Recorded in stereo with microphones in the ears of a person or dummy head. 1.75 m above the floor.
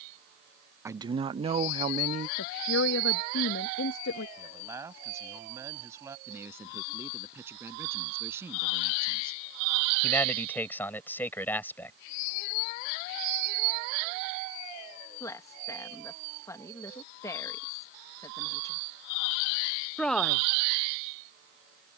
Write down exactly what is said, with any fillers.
I do not know how many. The fury of a demon instantly. Never laughed as the old man has laughed. The mayor said hopefully that the Petrograd regiments were ashamed of their actions. Humanity takes on its sacred aspect. Bless them, the funny little fairies, said the Major. Fry!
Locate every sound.
0.8 s a man speaking: 20° right (ahead or behind); by 2.3 s 45° right (ahead or behind)
2.4 s a woman speaking: 75° left (ahead or behind)
4.4 s a man speaking: 15° right (ahead or behind)
6.3 s a man speaking: 10° right (ahead or behind)
10.0 s a man speaking: 15° left (ahead or behind)
15.2 s a woman speaking: 15° left (ahead or behind)
20.0 s a woman speaking: 5° left (ahead or behind)